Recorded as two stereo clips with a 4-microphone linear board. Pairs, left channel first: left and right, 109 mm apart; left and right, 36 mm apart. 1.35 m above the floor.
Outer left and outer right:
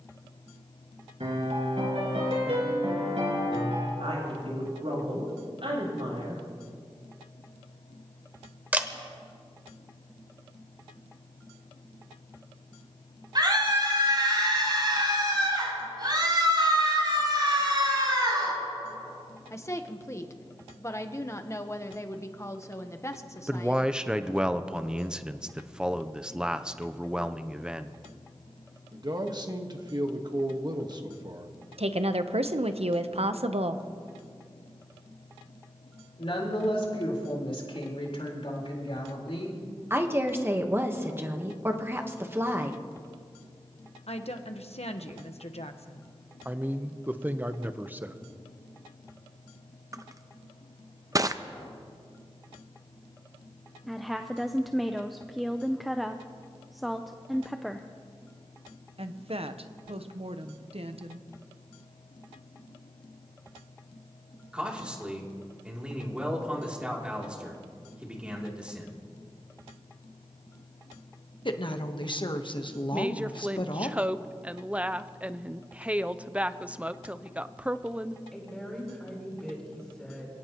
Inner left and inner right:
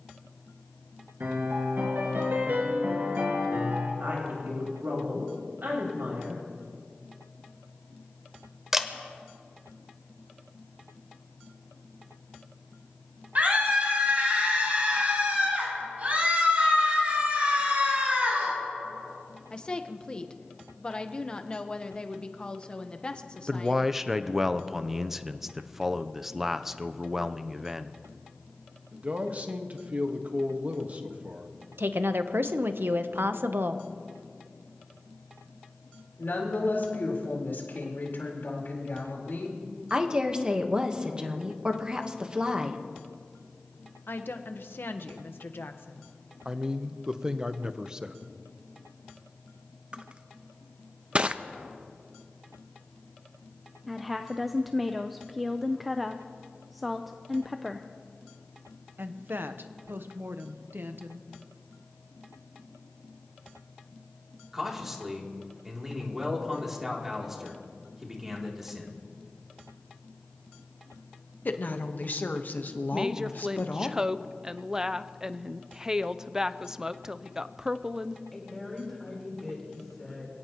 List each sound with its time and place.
1.2 s a piano: 70° right (ahead or behind), 5 m
4.0 s a woman speaking: 60° right (ahead or behind), 9 m
8.7 s a camera shutter: 15° right (ahead or behind), 1.1 m
13.3 s a scream: 45° right (ahead or behind), 7.5 m
19.5 s a woman speaking: 25° left (ahead or behind), 1.0 m
23.5 s a man speaking: 5° right (ahead or behind), 0.6 m
28.9 s a man speaking: 40° right (ahead or behind), 1.5 m
31.8 s a woman speaking: 75° right (ahead or behind), 0.9 m
36.2 s a woman speaking: 60° left (ahead or behind), 4 m
39.9 s a woman speaking: 20° right (ahead or behind), 1.2 m
44.1 s a woman speaking: 75° left (ahead or behind), 1.2 m
46.5 s a man speaking: 15° right (ahead or behind), 0.8 m
49.9 s crushing: 35° right (ahead or behind), 0.6 m
53.9 s a woman speaking: centre (ahead or behind), 0.6 m
59.0 s a woman speaking: 65° right (ahead or behind), 0.9 m
64.5 s a man speaking: 10° right (ahead or behind), 3 m
71.5 s a woman speaking: 50° left (ahead or behind), 1.2 m
72.9 s a woman speaking: 15° right (ahead or behind), 0.5 m
78.3 s a woman speaking: 5° left (ahead or behind), 7.5 m